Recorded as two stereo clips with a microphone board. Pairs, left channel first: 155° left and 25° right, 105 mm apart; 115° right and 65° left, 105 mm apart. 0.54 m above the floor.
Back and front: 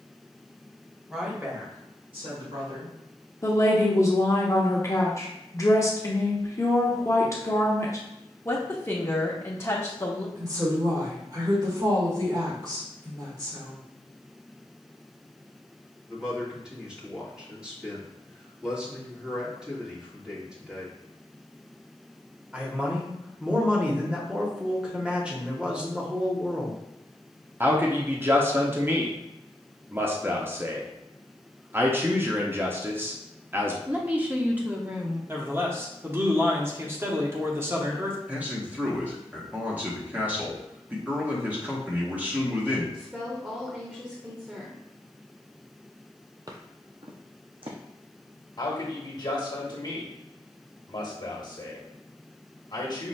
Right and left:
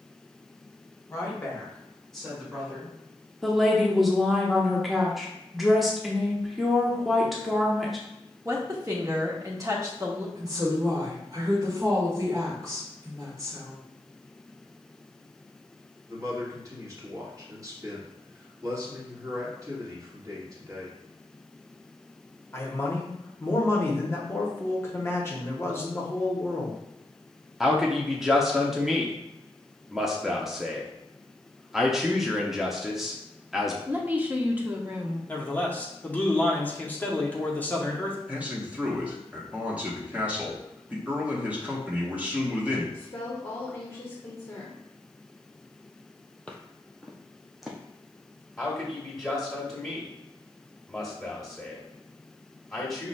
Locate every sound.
1.1 s a woman speaking: 110° right, 1.2 m; by 2.9 s 20° right, 2.5 m
3.4 s a woman speaking: 155° left, 0.9 m
8.4 s a woman speaking: 105° left, 0.8 m
10.3 s a woman speaking: 15° left, 1.9 m
16.1 s a man speaking: 55° left, 1.5 m
22.5 s a man speaking: 90° right, 1.0 m
27.6 s a man speaking: 15° right, 0.6 m
33.9 s a woman speaking: 20° left, 0.7 m
35.3 s a man speaking: 60° right, 0.9 m
38.3 s a man speaking: 15° left, 1.1 m
42.9 s a woman speaking: 85° right, 1.0 m
46.5 s footsteps: 40° right, 0.6 m; by 47.8 s 20° right, 1.1 m
48.6 s a man speaking: 160° left, 1.3 m